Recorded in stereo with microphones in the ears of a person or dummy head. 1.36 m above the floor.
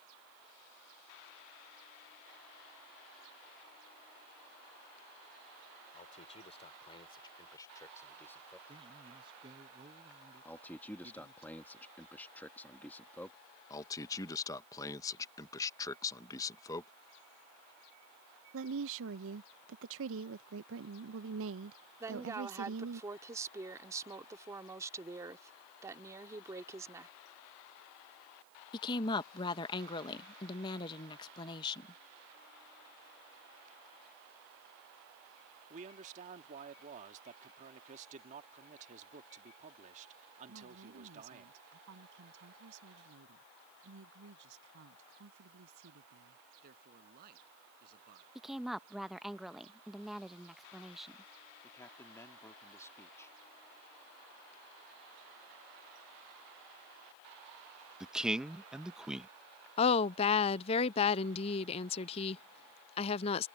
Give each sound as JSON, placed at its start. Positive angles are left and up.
{"t": 5.9, "sound": "a man speaking", "side_deg": 40}
{"t": 8.7, "sound": "a man speaking", "side_deg": -30}
{"t": 10.4, "sound": "a man speaking", "side_deg": 10}
{"t": 13.7, "sound": "a man speaking", "side_deg": 20}
{"t": 18.5, "sound": "a woman speaking", "side_deg": -70}
{"t": 22.0, "sound": "a woman speaking", "side_deg": -15}
{"t": 28.7, "sound": "a woman speaking", "side_deg": 25}
{"t": 35.7, "sound": "a man speaking", "side_deg": -40}
{"t": 40.5, "sound": "a woman speaking", "side_deg": -75}
{"t": 46.6, "sound": "a man speaking", "side_deg": -50}
{"t": 48.4, "sound": "a woman speaking", "side_deg": 0}
{"t": 51.6, "sound": "a man speaking", "side_deg": 15}
{"t": 58.0, "sound": "a man speaking", "side_deg": -5}
{"t": 59.8, "sound": "a woman speaking", "side_deg": 35}